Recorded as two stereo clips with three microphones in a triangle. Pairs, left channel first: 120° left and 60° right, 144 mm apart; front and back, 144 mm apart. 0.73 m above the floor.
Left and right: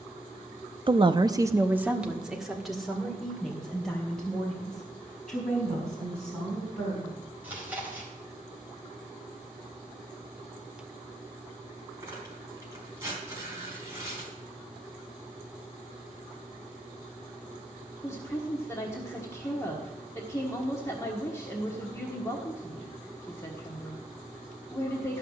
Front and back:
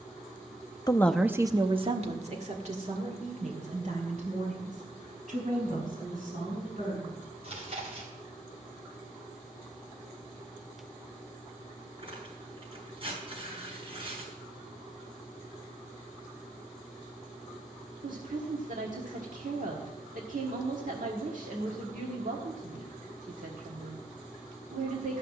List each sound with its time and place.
0.9 s a woman speaking: 45° right, 0.6 m; by 7.1 s 155° right, 6.5 m
7.4 s chewing: 135° right, 4 m
12.0 s tearing paper: 130° right, 4 m
18.0 s a woman speaking: 170° right, 1.5 m